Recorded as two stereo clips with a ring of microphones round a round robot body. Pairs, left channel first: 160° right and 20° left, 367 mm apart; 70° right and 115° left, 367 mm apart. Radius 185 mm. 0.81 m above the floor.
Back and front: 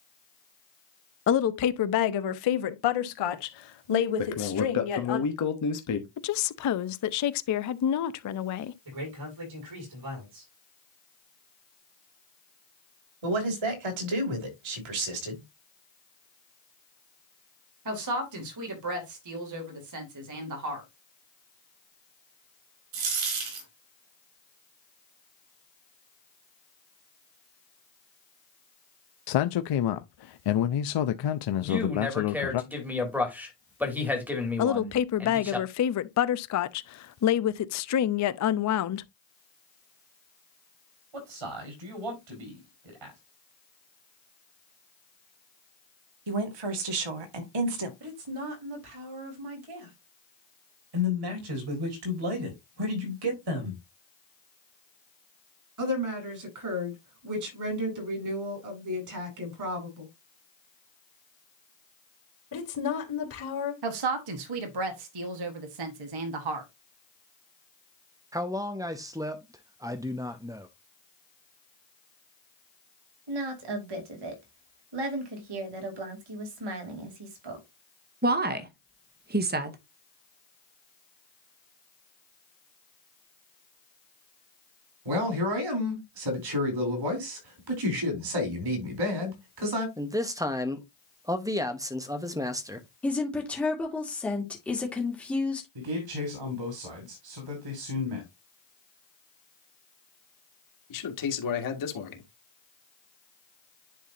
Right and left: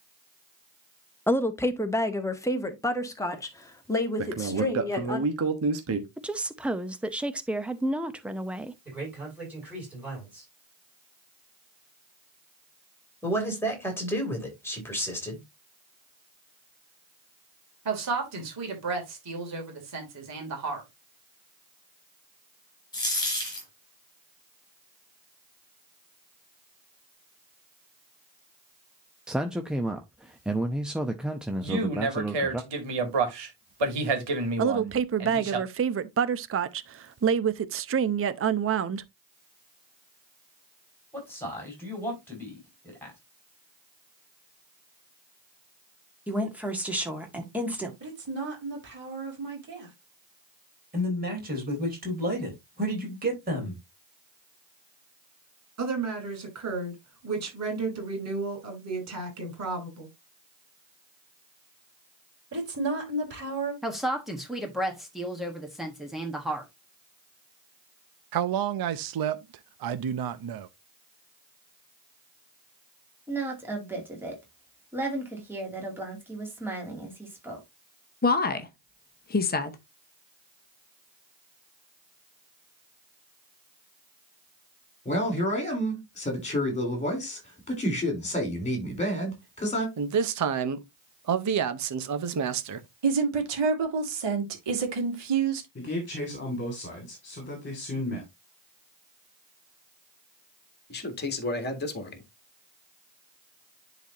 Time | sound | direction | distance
1.3 | a woman speaking | 145° right | 0.6 m
4.2 | a man speaking | 165° left | 1.1 m
6.2 | a woman speaking | 160° right | 0.6 m
8.8 | a man speaking | 25° left | 6.5 m
13.2 | a man speaking | 15° left | 3 m
17.9 | a woman speaking | 65° left | 3 m
22.9 | a dropped coin | 10° left | 4 m
29.3 | a man speaking | 160° right | 0.6 m
31.6 | a man speaking | 110° left | 2.5 m
34.6 | a woman speaking | 165° left | 0.6 m
41.1 | a man speaking | 15° left | 5 m
46.3 | a woman speaking | 25° left | 1.8 m
48.0 | a woman speaking | 50° left | 3.5 m
50.9 | a man speaking | 45° left | 3.5 m
55.8 | a woman speaking | 65° left | 4 m
62.5 | a woman speaking | 160° left | 3 m
63.8 | a woman speaking | 25° left | 1.2 m
68.3 | a man speaking | 100° left | 0.6 m
73.3 | a woman speaking | 30° left | 2.5 m
78.2 | a woman speaking | 20° right | 0.9 m
85.0 | a man speaking | 5° left | 3.5 m
90.0 | a man speaking | 100° left | 0.9 m
93.0 | a woman speaking | 115° left | 2 m
95.8 | a man speaking | 5° right | 2.5 m
100.9 | a man speaking | 130° right | 1.9 m